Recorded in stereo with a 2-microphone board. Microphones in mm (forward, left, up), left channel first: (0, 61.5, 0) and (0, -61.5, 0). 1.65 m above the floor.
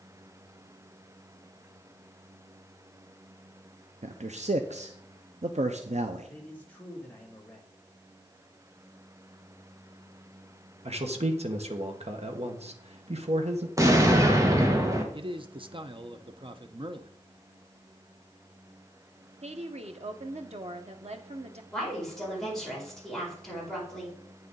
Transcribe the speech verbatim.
Factor six, the First Valley. It is true that I am a wreck. I shall speak to Mister Walcott at once, before his... It is the style of the prophet Merlin. Sadie Reed opened the door that led from the... Why are you still a venturist? He asked her abruptly.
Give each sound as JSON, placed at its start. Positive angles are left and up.
{"t": 4.0, "sound": "a man speaking", "side_deg": -70, "distance_m": 0.7}
{"t": 6.2, "sound": "a man speaking", "side_deg": 15, "distance_m": 2.5}
{"t": 10.8, "sound": "a man speaking", "side_deg": -60, "distance_m": 1.4}
{"t": 13.8, "sound": "an explosion", "side_deg": -25, "distance_m": 1.5}
{"t": 15.1, "sound": "a man speaking", "side_deg": -45, "distance_m": 0.7}
{"t": 19.4, "sound": "a woman speaking", "side_deg": -60, "distance_m": 1.2}
{"t": 21.7, "sound": "a woman speaking", "side_deg": 5, "distance_m": 5.0}